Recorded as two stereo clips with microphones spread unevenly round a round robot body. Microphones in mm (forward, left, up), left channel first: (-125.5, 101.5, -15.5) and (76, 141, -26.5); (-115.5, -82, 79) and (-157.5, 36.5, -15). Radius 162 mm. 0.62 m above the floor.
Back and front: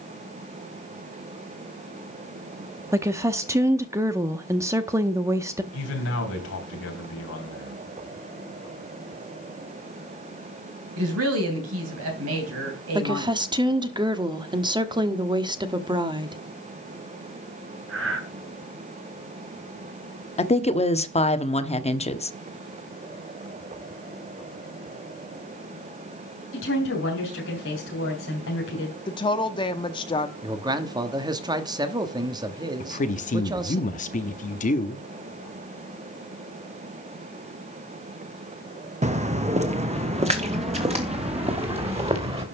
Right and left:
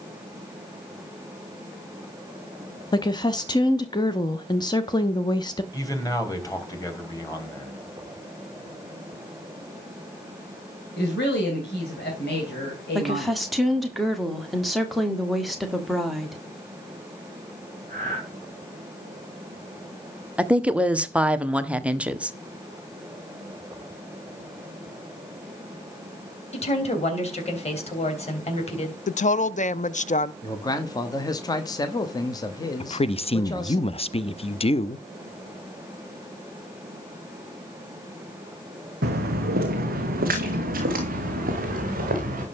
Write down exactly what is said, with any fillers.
like a festooned girdle encircling the waist of... Even now they talk together beyond there. It is really in the keys of F major, A Like minor. A festooned girdle encircling the waist of a bride. I think it was five and one half inches. She turned her wonder-stricken face towards him and repeated, "The total damage done." Your grandfather has tried several things of his. A pretty senior you must be if you do.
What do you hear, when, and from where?
2.9 s a woman speaking: 50° left, 0.6 m
5.7 s a man speaking: 140° right, 3 m
11.0 s a woman speaking: 15° right, 3 m
12.9 s a woman speaking: 70° left, 1.4 m
17.9 s breathing: 15° left, 3.5 m
20.4 s a woman speaking: 140° left, 1.2 m
26.5 s a woman speaking: 115° right, 3.5 m
29.1 s a woman speaking: 130° right, 0.5 m
30.4 s a man speaking: 45° left, 1.1 m
32.8 s a woman speaking: 155° right, 0.7 m
39.0 s footsteps: 65° left, 1.2 m; by 42.4 s 75° left, 3.5 m